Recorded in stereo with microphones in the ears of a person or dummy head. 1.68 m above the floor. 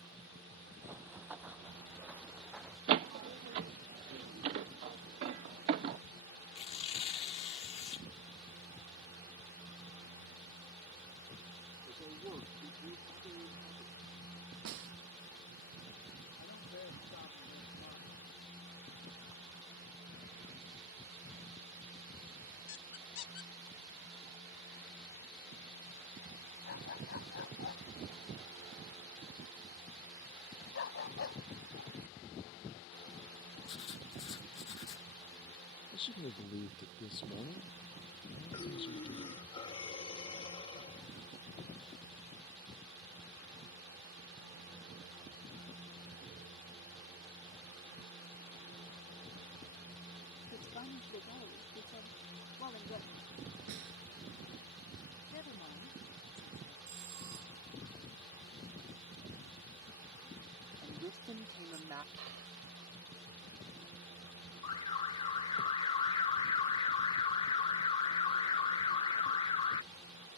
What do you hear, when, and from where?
0.8 s running footsteps: 10° right (ahead or behind); by 2.8 s 5° right (ahead or behind)
2.9 s a door slam: 30° right (ahead or behind)
6.5 s tearing paper: 35° left (ahead or behind)
11.8 s a man speaking: 25° right (ahead or behind)
14.7 s a snare drum: 65° right (ahead or behind)
16.4 s a man speaking: 55° left (ahead or behind)
22.7 s a squeak: 50° left (ahead or behind)
26.7 s a dog barking: 60° left (ahead or behind)
33.6 s writing: 30° left (ahead or behind)
35.9 s a man speaking: 30° left (ahead or behind)
38.5 s breathing: 30° left (ahead or behind)
50.5 s a woman speaking: 35° left (ahead or behind)
53.7 s a snare drum: 70° right (ahead or behind)
55.3 s a woman speaking: 40° left (ahead or behind)
56.9 s a bell: 60° right (ahead or behind)
60.8 s a woman speaking: 20° right (ahead or behind)
62.1 s a gunshot: 85° right
64.6 s an alarm: 30° left (ahead or behind)